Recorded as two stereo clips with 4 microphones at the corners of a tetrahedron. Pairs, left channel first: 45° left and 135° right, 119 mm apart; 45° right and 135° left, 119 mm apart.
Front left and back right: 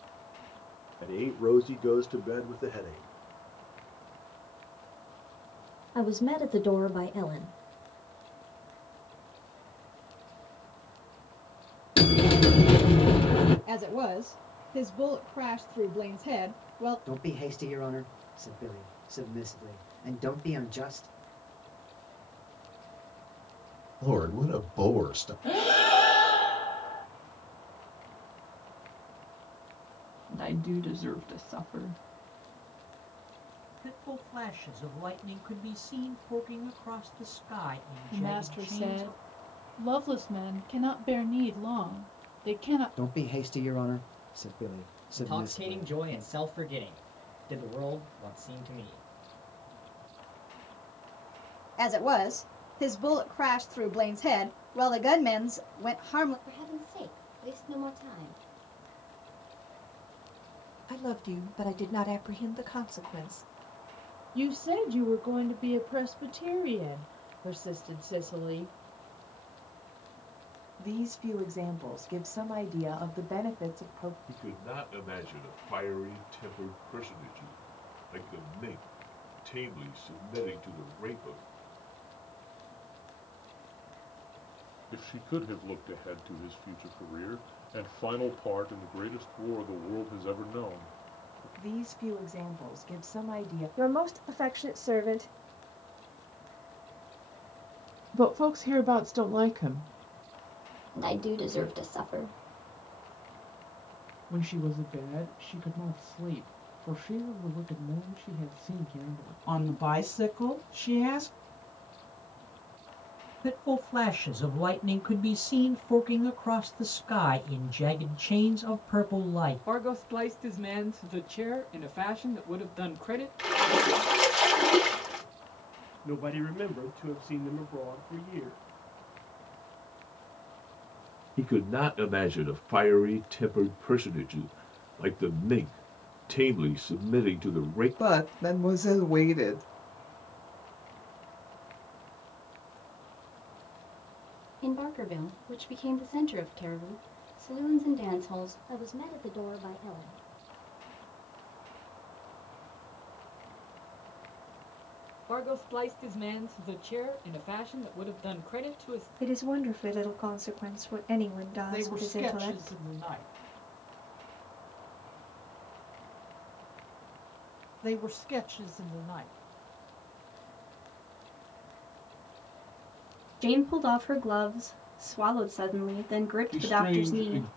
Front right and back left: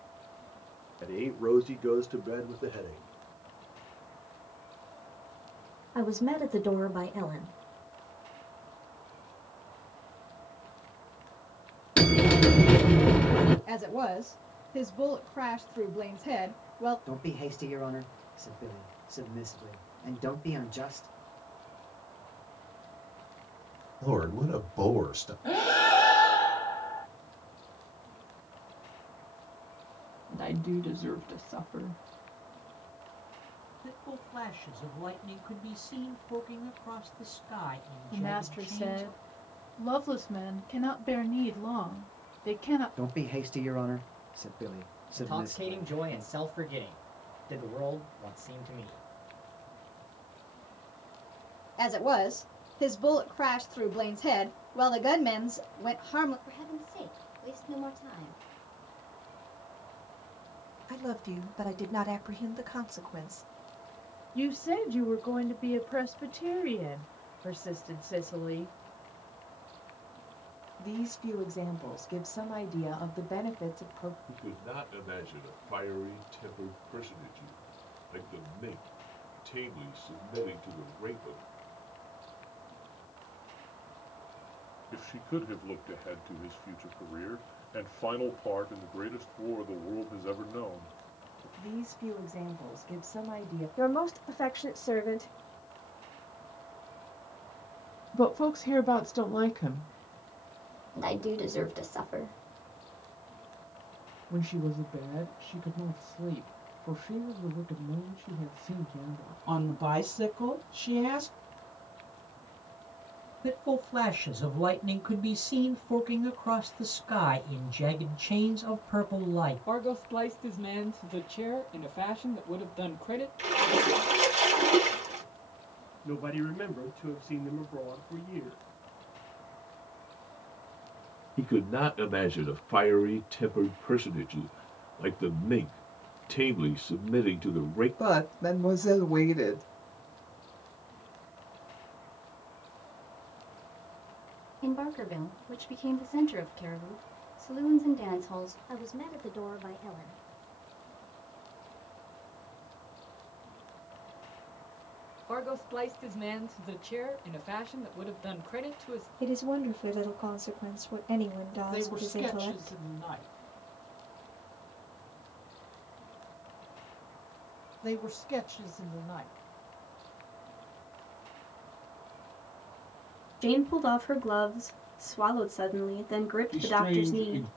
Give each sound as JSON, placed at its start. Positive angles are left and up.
{"t": 1.0, "sound": "a man speaking", "azimuth_deg": 15, "distance_m": 0.7}
{"t": 6.0, "sound": "a woman speaking", "azimuth_deg": 80, "distance_m": 0.9}
{"t": 12.0, "sound": "a bell", "azimuth_deg": 30, "distance_m": 0.5}
{"t": 13.7, "sound": "a woman speaking", "azimuth_deg": -155, "distance_m": 0.5}
{"t": 17.1, "sound": "a man speaking", "azimuth_deg": -25, "distance_m": 1.1}
{"t": 24.0, "sound": "a man speaking", "azimuth_deg": -170, "distance_m": 1.4}
{"t": 25.4, "sound": "breathing", "azimuth_deg": 5, "distance_m": 1.0}
{"t": 30.3, "sound": "a woman speaking", "azimuth_deg": 170, "distance_m": 1.0}
{"t": 33.8, "sound": "a man speaking", "azimuth_deg": -80, "distance_m": 1.5}
{"t": 38.1, "sound": "a woman speaking", "azimuth_deg": -110, "distance_m": 0.8}
{"t": 43.0, "sound": "a man speaking", "azimuth_deg": 65, "distance_m": 0.5}
{"t": 45.2, "sound": "a man speaking", "azimuth_deg": -170, "distance_m": 1.5}
{"t": 51.8, "sound": "a woman speaking", "azimuth_deg": -10, "distance_m": 0.7}
{"t": 56.5, "sound": "a woman speaking", "azimuth_deg": -90, "distance_m": 1.3}
{"t": 60.9, "sound": "a woman speaking", "azimuth_deg": 85, "distance_m": 0.8}
{"t": 64.3, "sound": "a woman speaking", "azimuth_deg": -115, "distance_m": 0.5}
{"t": 70.8, "sound": "a woman speaking", "azimuth_deg": -80, "distance_m": 0.8}
{"t": 74.3, "sound": "a man speaking", "azimuth_deg": 120, "distance_m": 1.2}
{"t": 80.3, "sound": "a cowbell", "azimuth_deg": -5, "distance_m": 1.1}
{"t": 84.9, "sound": "a man speaking", "azimuth_deg": 10, "distance_m": 0.5}
{"t": 91.6, "sound": "a woman speaking", "azimuth_deg": 125, "distance_m": 0.9}
{"t": 93.8, "sound": "a woman speaking", "azimuth_deg": -85, "distance_m": 0.5}
{"t": 98.1, "sound": "a woman speaking", "azimuth_deg": -85, "distance_m": 0.5}
{"t": 100.9, "sound": "a woman speaking", "azimuth_deg": -165, "distance_m": 1.3}
{"t": 104.3, "sound": "a woman speaking", "azimuth_deg": 145, "distance_m": 0.7}
{"t": 109.5, "sound": "a woman speaking", "azimuth_deg": 110, "distance_m": 1.4}
{"t": 113.4, "sound": "a man speaking", "azimuth_deg": 100, "distance_m": 1.5}
{"t": 119.7, "sound": "a man speaking", "azimuth_deg": -50, "distance_m": 1.1}
{"t": 123.4, "sound": "a splash", "azimuth_deg": 140, "distance_m": 0.7}
{"t": 126.0, "sound": "a man speaking", "azimuth_deg": -5, "distance_m": 0.8}
{"t": 131.4, "sound": "a man speaking", "azimuth_deg": -85, "distance_m": 0.6}
{"t": 138.0, "sound": "a woman speaking", "azimuth_deg": -5, "distance_m": 0.7}
{"t": 144.6, "sound": "a woman speaking", "azimuth_deg": 15, "distance_m": 1.2}
{"t": 148.7, "sound": "a woman speaking", "azimuth_deg": 35, "distance_m": 0.8}
{"t": 155.3, "sound": "a man speaking", "azimuth_deg": 50, "distance_m": 0.8}
{"t": 159.2, "sound": "a woman speaking", "azimuth_deg": 150, "distance_m": 1.1}
{"t": 161.7, "sound": "a man speaking", "azimuth_deg": -70, "distance_m": 1.3}
{"t": 167.8, "sound": "a man speaking", "azimuth_deg": -10, "distance_m": 0.5}
{"t": 173.4, "sound": "a woman speaking", "azimuth_deg": -95, "distance_m": 0.9}
{"t": 176.5, "sound": "a man speaking", "azimuth_deg": -30, "distance_m": 1.0}